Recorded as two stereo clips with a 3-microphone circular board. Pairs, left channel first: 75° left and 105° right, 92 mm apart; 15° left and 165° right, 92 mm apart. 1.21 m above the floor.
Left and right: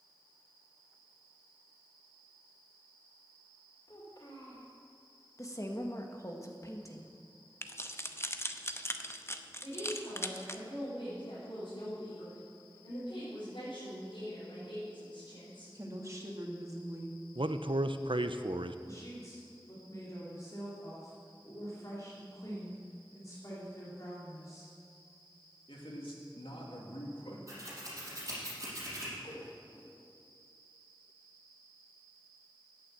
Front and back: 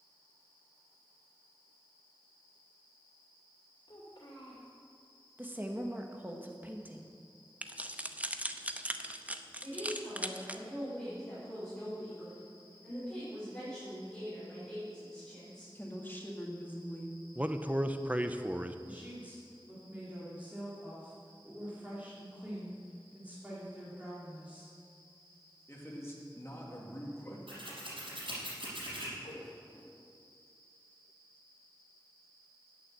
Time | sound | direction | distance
3.9 | a child speaking | 35° left | 2 m
5.4 | a woman speaking | 125° left | 1.4 m
7.6 | keys jangling | 125° left | 0.6 m
9.6 | a woman speaking | 100° left | 5 m
15.8 | a woman speaking | 50° right | 2 m
17.4 | a man speaking | 90° right | 0.6 m
18.9 | a woman speaking | 125° left | 2.5 m
25.7 | a man speaking | 75° left | 2.5 m
27.5 | scissors | 160° right | 5.5 m
29.2 | a whoosh | 40° left | 2.5 m